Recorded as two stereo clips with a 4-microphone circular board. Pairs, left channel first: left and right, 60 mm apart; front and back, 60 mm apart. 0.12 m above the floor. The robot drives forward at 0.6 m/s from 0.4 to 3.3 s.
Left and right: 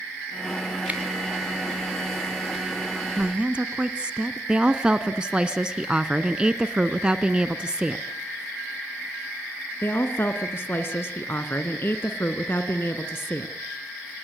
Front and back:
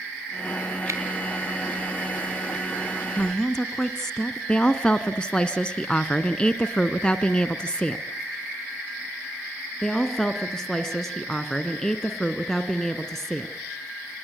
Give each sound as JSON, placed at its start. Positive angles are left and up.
{"t": 0.9, "sound": "a finger snap", "azimuth_deg": -150, "distance_m": 2.5}
{"t": 3.2, "sound": "a woman speaking", "azimuth_deg": -55, "distance_m": 1.2}
{"t": 4.5, "sound": "a woman speaking", "azimuth_deg": -45, "distance_m": 1.1}
{"t": 9.8, "sound": "a woman speaking", "azimuth_deg": 80, "distance_m": 1.3}